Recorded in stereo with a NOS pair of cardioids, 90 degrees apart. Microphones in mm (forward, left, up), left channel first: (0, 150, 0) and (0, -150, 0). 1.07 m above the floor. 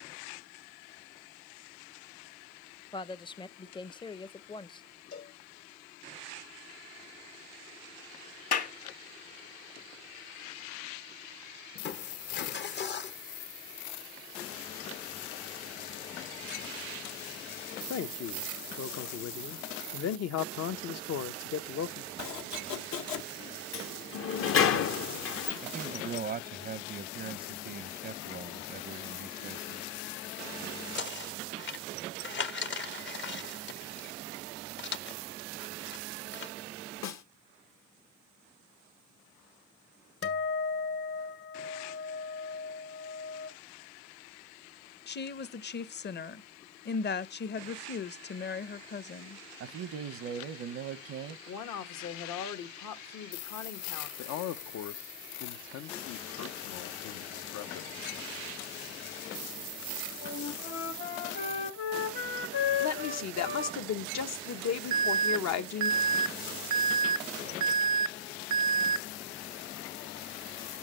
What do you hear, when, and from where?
2.9 s a woman speaking: 15° left, 0.5 m
5.1 s a cowbell: 70° left, 1.6 m
8.5 s a clap: 50° left, 1.8 m
11.8 s crushing: 35° left, 0.6 m
17.9 s a man speaking: 55° left, 0.7 m
22.2 s chopping: 65° left, 0.9 m
23.7 s a sliding door: 45° left, 0.7 m
25.6 s a man speaking: 30° right, 0.5 m
30.9 s knocking: 40° left, 0.7 m
37.0 s a snare drum: 65° left, 1.2 m
40.2 s a guitar: 50° left, 2.0 m
45.1 s a woman speaking: 35° left, 0.8 m
49.6 s a man speaking: 60° right, 0.6 m
51.5 s a woman speaking: 65° left, 1.3 m
54.2 s a man speaking: 70° left, 0.6 m
60.2 s a flute: 50° left, 1.4 m
62.8 s a woman speaking: 60° left, 0.9 m
64.9 s an alarm: 70° right, 0.6 m